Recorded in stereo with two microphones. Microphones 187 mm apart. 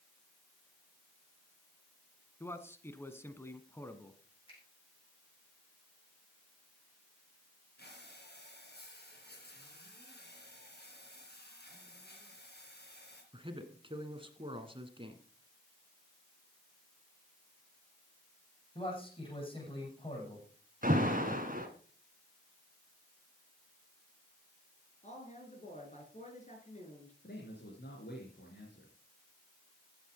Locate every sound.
2.4 s a man speaking: 15° left (ahead or behind), 1.4 m
4.5 s a finger snap: 30° left (ahead or behind), 7.5 m
7.8 s breathing: 65° left (ahead or behind), 5 m
13.3 s a man speaking: 30° right (ahead or behind), 1.9 m
18.8 s a man speaking: 30° left (ahead or behind), 9 m
20.8 s an alarm: 50° right (ahead or behind), 1.7 m
25.0 s a man speaking: 40° left (ahead or behind), 3.5 m
27.2 s a man speaking: 65° left (ahead or behind), 3.5 m